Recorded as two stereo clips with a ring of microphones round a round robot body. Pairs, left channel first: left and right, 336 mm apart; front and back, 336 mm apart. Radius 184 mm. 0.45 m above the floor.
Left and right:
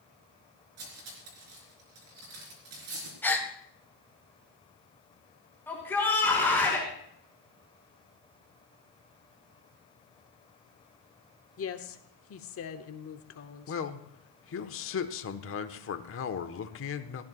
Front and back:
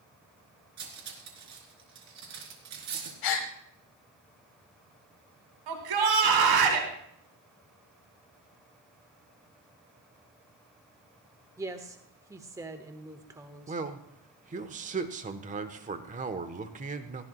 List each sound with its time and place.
0.8 s cutlery clinking: 140° right, 3.5 m
3.2 s a gasp: 5° left, 2.5 m
5.7 s a shout: 175° left, 3 m
11.6 s a woman speaking: 105° left, 1.1 m
13.7 s a man speaking: 120° left, 0.9 m